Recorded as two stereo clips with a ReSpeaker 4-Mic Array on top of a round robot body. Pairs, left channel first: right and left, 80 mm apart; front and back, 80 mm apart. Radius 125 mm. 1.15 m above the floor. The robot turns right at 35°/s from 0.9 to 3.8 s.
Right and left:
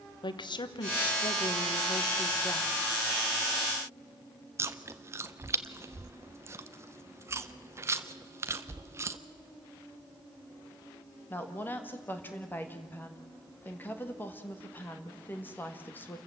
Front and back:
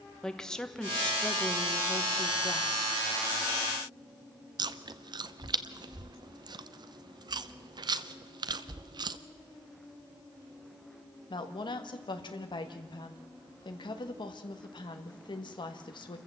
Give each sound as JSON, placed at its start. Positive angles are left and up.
{"t": 0.2, "sound": "a woman speaking", "azimuth_deg": -80, "distance_m": 1.5}
{"t": 4.6, "sound": "chewing", "azimuth_deg": 150, "distance_m": 0.7}
{"t": 11.3, "sound": "a woman speaking", "azimuth_deg": -25, "distance_m": 1.7}